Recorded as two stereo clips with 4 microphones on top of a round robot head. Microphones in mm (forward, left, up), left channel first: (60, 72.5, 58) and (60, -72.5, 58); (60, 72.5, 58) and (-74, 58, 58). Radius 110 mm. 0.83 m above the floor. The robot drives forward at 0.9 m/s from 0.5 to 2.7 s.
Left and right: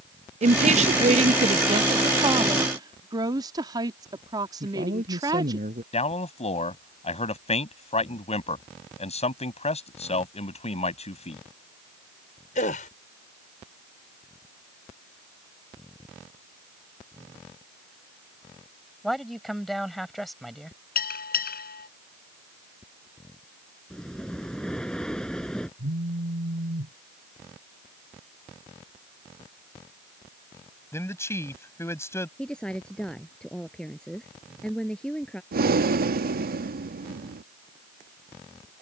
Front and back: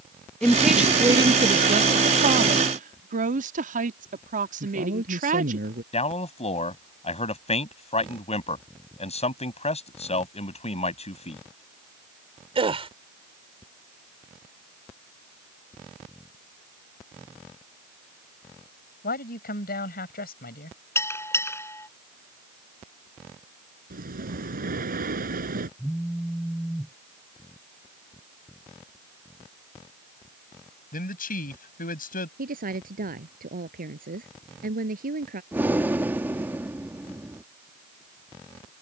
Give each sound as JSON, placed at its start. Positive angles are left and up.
{"t": 0.4, "sound": "a woman speaking", "azimuth_deg": -75}
{"t": 4.6, "sound": "a man speaking", "azimuth_deg": -140}
{"t": 5.9, "sound": "a man speaking", "azimuth_deg": 45}
{"t": 12.6, "sound": "a gasp", "azimuth_deg": 140}
{"t": 19.0, "sound": "a man speaking", "azimuth_deg": 0}
{"t": 20.9, "sound": "a bell", "azimuth_deg": 80}
{"t": 23.9, "sound": "breathing", "azimuth_deg": 175}
{"t": 25.8, "sound": "a phone buzzing", "azimuth_deg": -80}
{"t": 30.9, "sound": "a man speaking", "azimuth_deg": 20}
{"t": 32.4, "sound": "a woman speaking", "azimuth_deg": 175}
{"t": 35.5, "sound": "breathing", "azimuth_deg": -95}